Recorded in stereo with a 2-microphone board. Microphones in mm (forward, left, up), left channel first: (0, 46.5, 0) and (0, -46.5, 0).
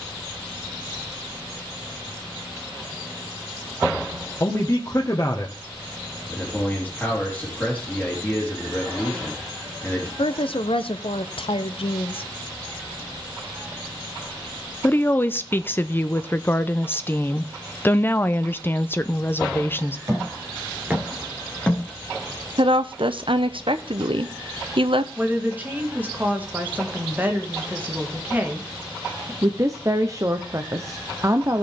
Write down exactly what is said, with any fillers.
Only be quick about it. But Napoleon's power suppressed the ideas of the revolution, and it... Earth is a reservoir of tired genies. But he always speaks of you with regard and esteem, though now I understand certain reservations. Cut off thus unexpectedly, he left... Whether the change was caused by something better than physical decay. With this very short preface, Aunt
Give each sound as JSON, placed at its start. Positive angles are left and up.
{"t": 4.4, "sound": "a man speaking", "side_deg": 35, "distance_m": 1.2}
{"t": 6.3, "sound": "a man speaking", "side_deg": 15, "distance_m": 4.0}
{"t": 10.2, "sound": "a woman speaking", "side_deg": 75, "distance_m": 0.8}
{"t": 14.8, "sound": "a woman speaking", "side_deg": 25, "distance_m": 0.6}
{"t": 20.1, "sound": "footsteps", "side_deg": -35, "distance_m": 2.0}
{"t": 22.6, "sound": "a woman speaking", "side_deg": -70, "distance_m": 0.7}
{"t": 25.2, "sound": "a woman speaking", "side_deg": -20, "distance_m": 1.8}
{"t": 29.4, "sound": "a woman speaking", "side_deg": -35, "distance_m": 0.8}